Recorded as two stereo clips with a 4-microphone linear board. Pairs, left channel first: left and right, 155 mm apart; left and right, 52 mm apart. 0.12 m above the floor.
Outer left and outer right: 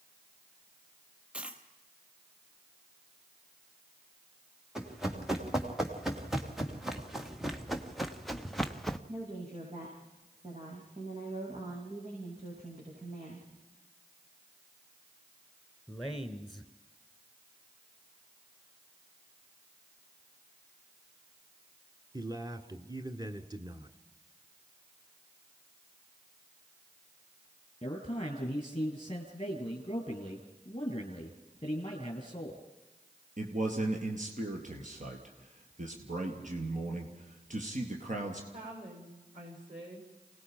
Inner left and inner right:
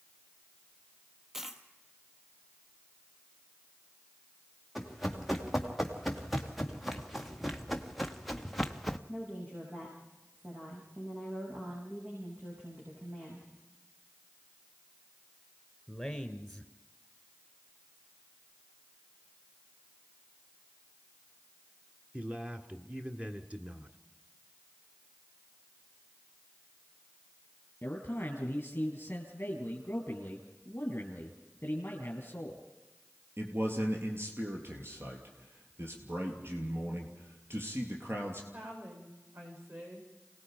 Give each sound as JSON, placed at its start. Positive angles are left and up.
{"t": 1.3, "sound": "a dropped coin", "side_deg": -5, "distance_m": 1.4}
{"t": 4.8, "sound": "running footsteps", "side_deg": 0, "distance_m": 3.5}
{"t": 9.1, "sound": "a woman speaking", "side_deg": -40, "distance_m": 6.0}
{"t": 15.9, "sound": "a man speaking", "side_deg": 0, "distance_m": 1.1}
{"t": 22.1, "sound": "a man speaking", "side_deg": -25, "distance_m": 1.3}
{"t": 27.8, "sound": "a man speaking", "side_deg": 35, "distance_m": 3.0}
{"t": 33.4, "sound": "a man speaking", "side_deg": -50, "distance_m": 3.0}
{"t": 38.5, "sound": "a woman speaking", "side_deg": -55, "distance_m": 6.5}